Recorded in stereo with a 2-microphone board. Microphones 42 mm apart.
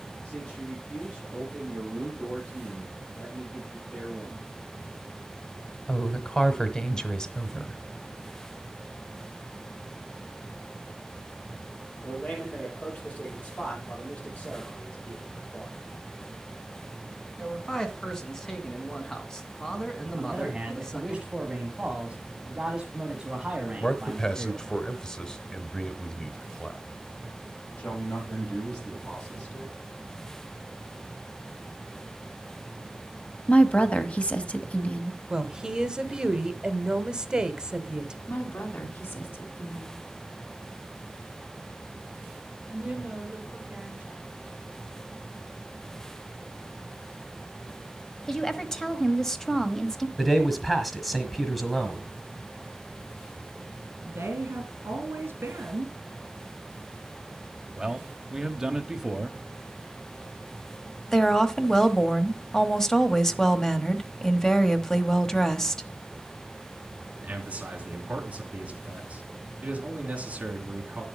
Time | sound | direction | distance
0.2 | a man speaking | 25° left (ahead or behind) | 6 m
5.9 | a woman speaking | 15° left (ahead or behind) | 1.1 m
12.0 | a man speaking | 35° left (ahead or behind) | 6.5 m
17.4 | a man speaking | 15° left (ahead or behind) | 1.9 m
20.2 | a man speaking | 20° right (ahead or behind) | 1.5 m
23.8 | a man speaking | 15° left (ahead or behind) | 1.2 m
27.8 | a man speaking | 30° left (ahead or behind) | 7 m
33.5 | a woman speaking | 30° left (ahead or behind) | 1.1 m
35.3 | a woman speaking | 20° right (ahead or behind) | 1.0 m
38.3 | a woman speaking | 60° left (ahead or behind) | 2.5 m
42.7 | a woman speaking | 20° right (ahead or behind) | 5.5 m
48.3 | a woman speaking | 10° left (ahead or behind) | 1.1 m
50.2 | a man speaking | 5° left (ahead or behind) | 1.3 m
54.1 | a woman speaking | 70° right (ahead or behind) | 3.5 m
57.8 | a man speaking | 15° right (ahead or behind) | 0.9 m
61.1 | a woman speaking | 10° left (ahead or behind) | 0.9 m
67.2 | a man speaking | 30° right (ahead or behind) | 3 m